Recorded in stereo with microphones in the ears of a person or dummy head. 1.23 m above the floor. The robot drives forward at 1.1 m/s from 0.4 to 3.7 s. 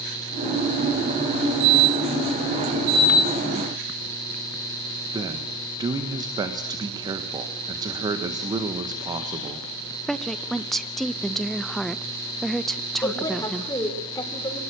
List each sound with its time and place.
5.1 s a man speaking: 20° right (ahead or behind), 1.5 m
10.1 s a woman speaking: centre (ahead or behind), 0.8 m
13.0 s a woman speaking: 15° left (ahead or behind), 3 m